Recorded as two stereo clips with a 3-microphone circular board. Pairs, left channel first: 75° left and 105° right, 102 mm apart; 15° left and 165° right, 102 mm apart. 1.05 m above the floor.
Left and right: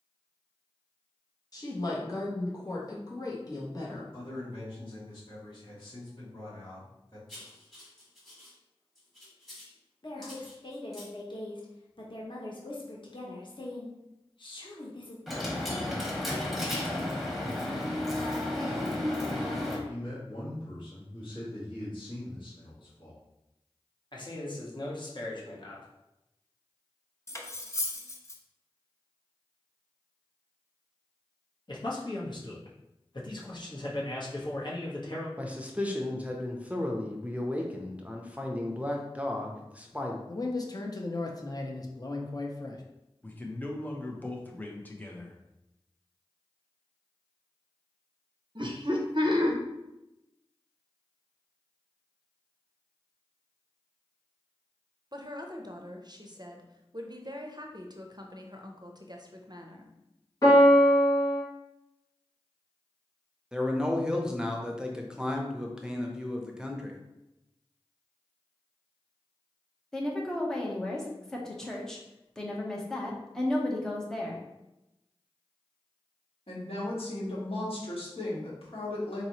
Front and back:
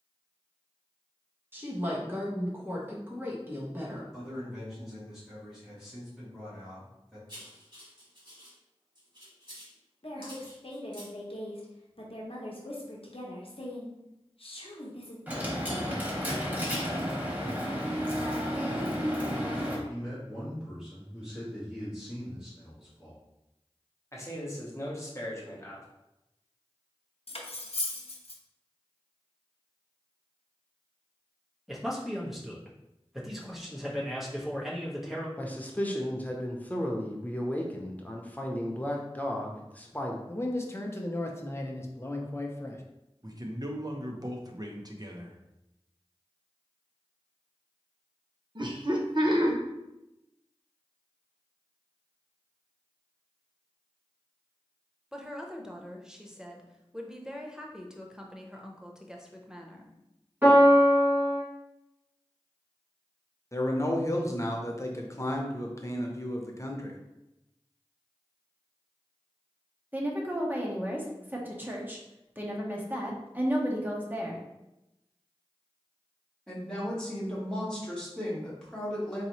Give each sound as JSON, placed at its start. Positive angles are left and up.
{"t": 1.5, "sound": "a woman speaking", "azimuth_deg": 125, "distance_m": 0.8}
{"t": 4.1, "sound": "a man speaking", "azimuth_deg": 110, "distance_m": 1.9}
{"t": 7.3, "sound": "writing", "azimuth_deg": 160, "distance_m": 1.6}
{"t": 10.0, "sound": "a woman speaking", "azimuth_deg": 40, "distance_m": 0.7}
{"t": 15.3, "sound": "a dropped coin", "azimuth_deg": 170, "distance_m": 0.9}
{"t": 19.9, "sound": "a man speaking", "azimuth_deg": 110, "distance_m": 1.4}
{"t": 24.1, "sound": "a man speaking", "azimuth_deg": 70, "distance_m": 0.9}
{"t": 27.3, "sound": "cutlery clinking", "azimuth_deg": 15, "distance_m": 0.5}
{"t": 31.7, "sound": "a man speaking", "azimuth_deg": 105, "distance_m": 1.0}
{"t": 35.4, "sound": "a man speaking", "azimuth_deg": -45, "distance_m": 0.5}
{"t": 40.3, "sound": "a man speaking", "azimuth_deg": 65, "distance_m": 0.5}
{"t": 43.2, "sound": "a man speaking", "azimuth_deg": 145, "distance_m": 0.6}
{"t": 48.5, "sound": "laughter", "azimuth_deg": -135, "distance_m": 0.6}
{"t": 55.1, "sound": "a woman speaking", "azimuth_deg": -85, "distance_m": 0.5}
{"t": 60.4, "sound": "a piano", "azimuth_deg": 125, "distance_m": 1.5}
{"t": 63.5, "sound": "a man speaking", "azimuth_deg": -25, "distance_m": 0.6}
{"t": 69.9, "sound": "a woman speaking", "azimuth_deg": 150, "distance_m": 0.7}
{"t": 76.5, "sound": "a woman speaking", "azimuth_deg": 95, "distance_m": 1.4}